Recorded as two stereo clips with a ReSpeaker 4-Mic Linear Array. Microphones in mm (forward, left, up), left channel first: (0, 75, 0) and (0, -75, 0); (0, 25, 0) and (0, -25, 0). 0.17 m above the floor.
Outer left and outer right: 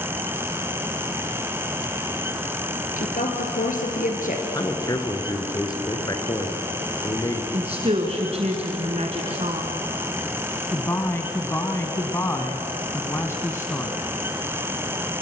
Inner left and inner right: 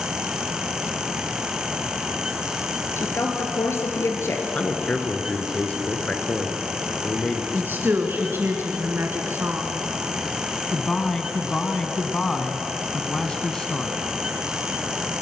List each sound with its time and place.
3.0 s a woman speaking: 65° left (ahead or behind), 3.5 m
4.5 s a man speaking: 25° left (ahead or behind), 2.5 m
7.5 s a woman speaking: 45° right (ahead or behind), 2 m
10.7 s a man speaking: 20° left (ahead or behind), 1.6 m